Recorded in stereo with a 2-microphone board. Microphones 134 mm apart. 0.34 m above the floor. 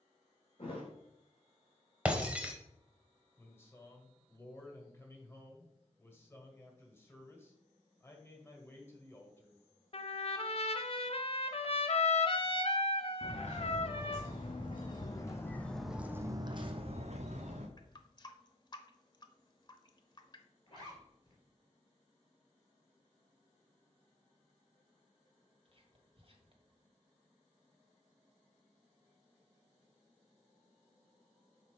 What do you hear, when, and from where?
0.6 s a thud: 45° left (ahead or behind), 2.5 m
2.0 s breaking glass: 10° right (ahead or behind), 1.0 m
3.4 s a man speaking: 20° left (ahead or behind), 1.4 m
9.9 s a trumpet: 50° left (ahead or behind), 0.8 m
13.2 s footsteps: 55° left (ahead or behind), 2.5 m; by 17.7 s 70° right (ahead or behind), 1.6 m
17.8 s a running tap: 35° left (ahead or behind), 0.7 m
20.7 s a zipper: 35° left (ahead or behind), 3.5 m
25.6 s whispering: 50° right (ahead or behind), 1.7 m